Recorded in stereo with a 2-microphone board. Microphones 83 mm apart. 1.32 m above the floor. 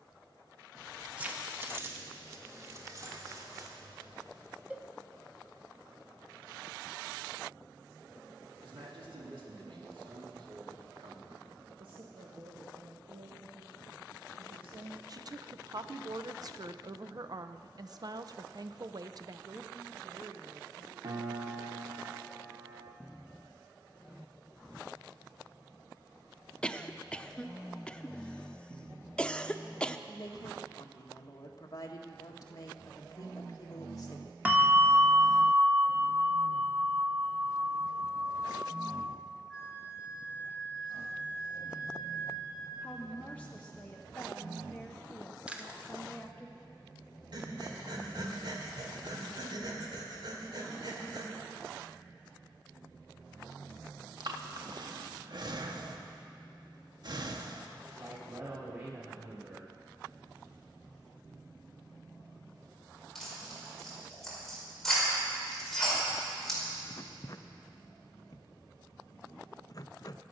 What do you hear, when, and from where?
0.8 s keys jangling: 5° right (ahead or behind), 1.1 m; by 4.6 s 50° right (ahead or behind), 3.5 m
4.7 s a cowbell: 20° right (ahead or behind), 1.4 m
8.6 s a man speaking: 80° right, 3.5 m
11.8 s a woman speaking: 75° right (ahead or behind), 1.6 m
15.1 s a woman speaking: 50° right (ahead or behind), 0.7 m
19.4 s a woman speaking: 45° right (ahead or behind), 1.4 m
21.0 s a piano: 50° right (ahead or behind), 1.7 m
26.6 s a cough: 10° left (ahead or behind), 0.7 m
30.1 s a woman speaking: 45° left (ahead or behind), 1.8 m
34.5 s a bell: 20° right (ahead or behind), 1.0 m
39.5 s a flute: 10° right (ahead or behind), 1.3 m
42.8 s a woman speaking: 15° left (ahead or behind), 1.0 m
45.5 s chewing: 15° right (ahead or behind), 1.0 m
47.3 s breathing: 60° right (ahead or behind), 2.5 m
54.2 s breathing: 55° right (ahead or behind), 1.2 m
57.8 s a man speaking: 40° right (ahead or behind), 3 m
63.1 s tearing paper: 5° left (ahead or behind), 5 m
66.9 s writing: 45° left (ahead or behind), 0.6 m